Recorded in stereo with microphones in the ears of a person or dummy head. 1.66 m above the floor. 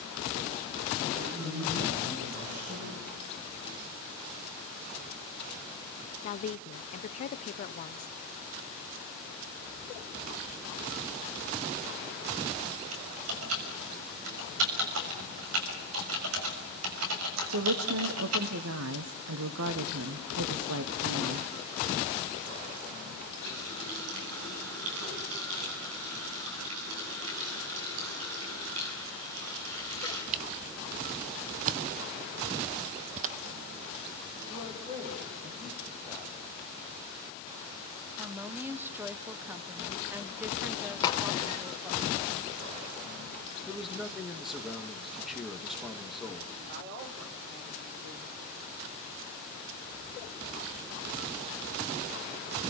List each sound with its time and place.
1.1 s a man speaking: 55° right (ahead or behind), 9 m
6.2 s a woman speaking: 45° left (ahead or behind), 0.8 m
12.9 s typing on a keyboard: 85° right, 6.5 m
17.5 s a woman speaking: 85° right, 1.4 m
23.4 s a running tap: 85° right, 9.5 m
30.3 s a camera shutter: 45° right (ahead or behind), 0.9 m
34.5 s a man speaking: 45° right (ahead or behind), 6 m
38.2 s a woman speaking: 10° right (ahead or behind), 1.2 m
41.0 s a crack: 20° left (ahead or behind), 3.5 m
43.7 s a man speaking: 5° right (ahead or behind), 1.8 m
46.6 s a man speaking: 60° right (ahead or behind), 5 m